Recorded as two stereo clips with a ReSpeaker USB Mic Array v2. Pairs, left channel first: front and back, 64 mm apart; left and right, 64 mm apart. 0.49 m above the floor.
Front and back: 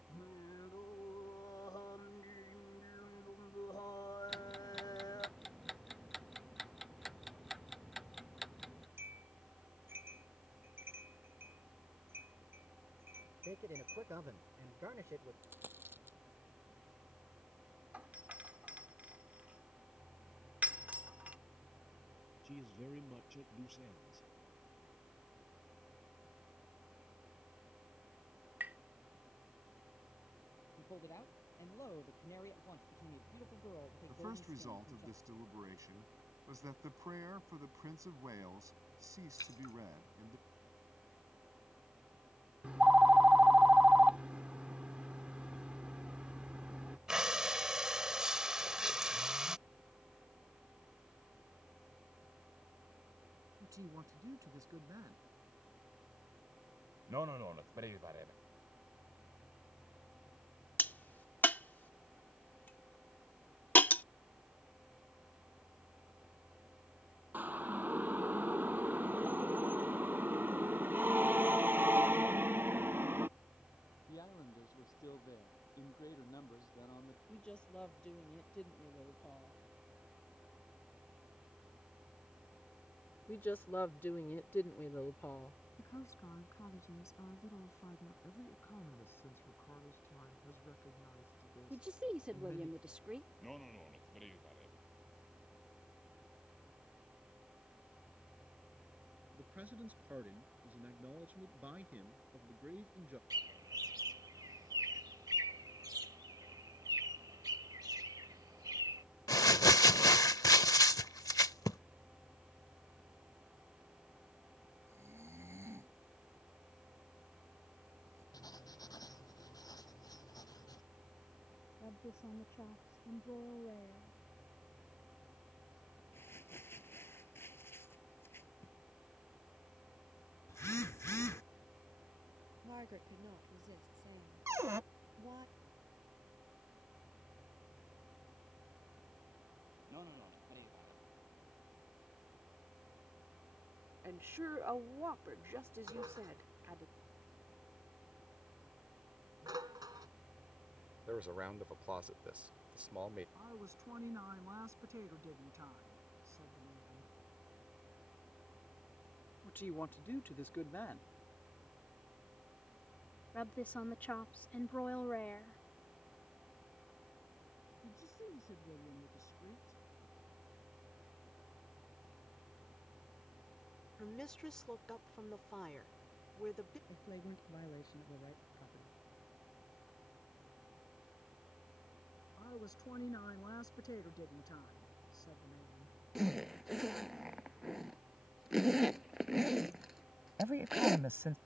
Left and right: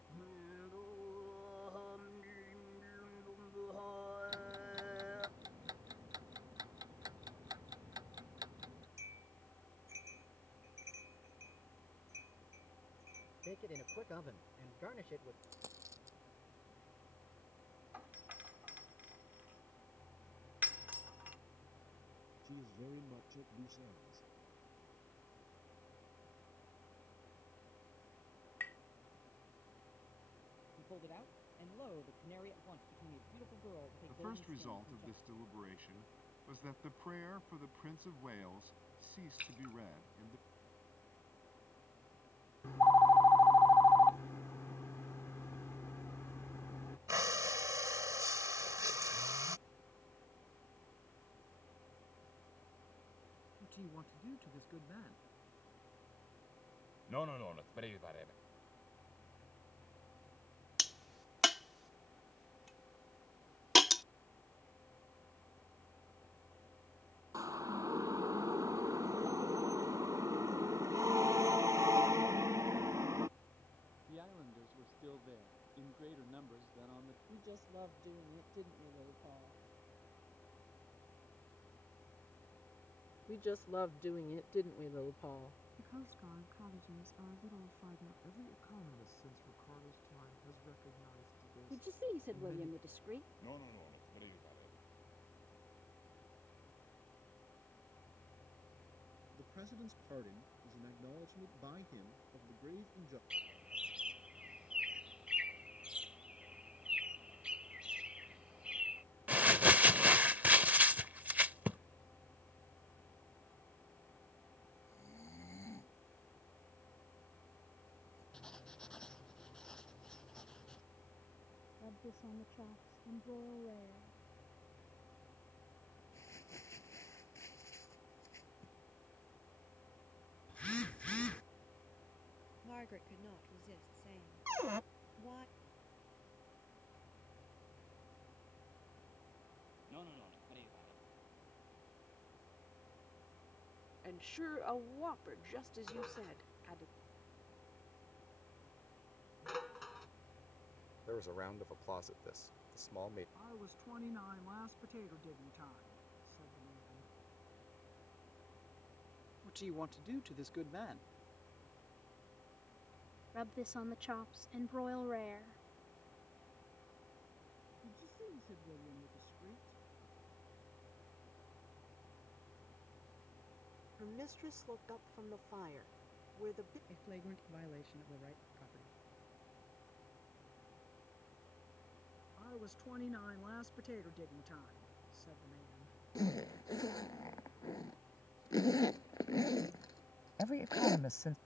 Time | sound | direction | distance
0.1 | singing | 10° right | ?
4.3 | ticking | 90° right | ?
9.0 | a bell | 130° right | ?
13.4 | a man speaking | 155° left | ?
15.4 | a dropped coin | 125° right | ?
17.9 | a doorbell | 130° right | ?
22.4 | a man speaking | 95° right | ?
28.6 | tapping | 130° left | ?
30.8 | a man speaking | 40° left | ?
34.1 | a man speaking | 155° right | ?
39.4 | a splash | 20° right | ?
42.6 | a phone ringing | 115° left | ?
47.1 | breathing | 105° right | ?
53.6 | a man speaking | 150° left | ?
57.1 | a man speaking | 175° left | ?
60.8 | a crack | 5° right | ?
67.3 | a siren | 120° right | ?
74.1 | a man speaking | 25° right | ?
77.3 | a woman speaking | 75° right | ?
83.3 | a woman speaking | 50° left | ?
85.8 | a woman speaking | 40° right | ?
88.2 | a woman speaking | 50° left | ?
91.7 | a woman speaking | 115° right | ?
93.4 | a man speaking | 85° left | ?
99.3 | a man speaking | 115° right | ?
103.3 | a bird | 165° right | ?
109.3 | crumpling | 25° right | ?
114.9 | snoring | 130° left | ?
118.3 | writing | 15° left | ?
121.8 | a woman speaking | 45° left | ?
126.1 | crumpling | 50° left | ?
130.5 | a phone buzzing | 25° left | ?
132.6 | a woman speaking | 175° left | ?
134.5 | a cupboard door | 140° right | ?
139.9 | a man speaking | 145° right | ?
144.0 | a woman speaking | 170° left | ?
145.9 | dishes clattering | straight behind | ?
151.1 | a man speaking | 115° left | ?
153.3 | a woman speaking | 140° right | ?
159.4 | a man speaking | straight ahead | ?
163.3 | a woman speaking | 35° right | ?
167.8 | a woman speaking | 40° right | ?
174.0 | a woman speaking | 80° right | ?
176.9 | a man speaking | 5° right | ?
182.4 | a woman speaking | 5° left | ?
186.2 | a zipper | 95° left | ?
190.4 | a woman speaking | 130° left | ?